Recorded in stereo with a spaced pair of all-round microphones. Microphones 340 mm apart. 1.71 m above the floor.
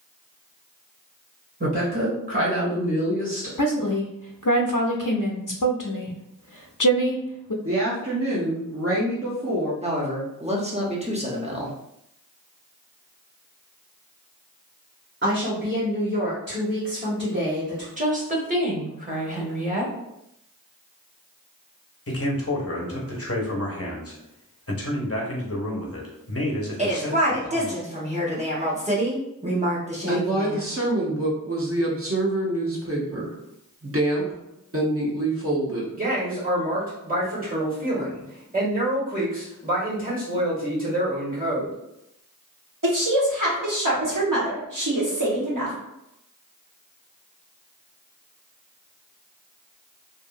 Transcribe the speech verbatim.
"Rebecca," cried out Amelia. Presently, Grandfather came in and spoke to me. "Jimmy," with the afternoon rainy before, however, let's not be too sentimental. "I shall be in New York two weeks from today." The t- "Just the thing," cried Henriette. He came toward her and took the tray from her hands, and turning back into the room with it, made as if it is quite a distance from here to the Emerald City, remarked the shady man. And why the sermon book was the Observer newspaper, damp and neatly folded. Gangs are marked by fraternal feeling, and narrow cliques by intense loyalty to their own code. If she is half as sharp as her mother, she is saving enough.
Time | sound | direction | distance
1.6 | a woman speaking | 40° right (ahead or behind) | 1.7 m
3.6 | a woman speaking | 65° left (ahead or behind) | 0.5 m
7.6 | a woman speaking | 40° right (ahead or behind) | 0.7 m
9.8 | a man speaking | 20° right (ahead or behind) | 0.7 m
15.2 | a woman speaking | 35° right (ahead or behind) | 1.0 m
18.0 | a woman speaking | 20° right (ahead or behind) | 0.9 m
22.1 | a man speaking | 45° left (ahead or behind) | 0.8 m
26.8 | a woman speaking | 20° right (ahead or behind) | 1.0 m
30.1 | a woman speaking | 40° right (ahead or behind) | 0.8 m
36.0 | a man speaking | 25° right (ahead or behind) | 1.4 m
42.8 | a woman speaking | 65° right (ahead or behind) | 1.2 m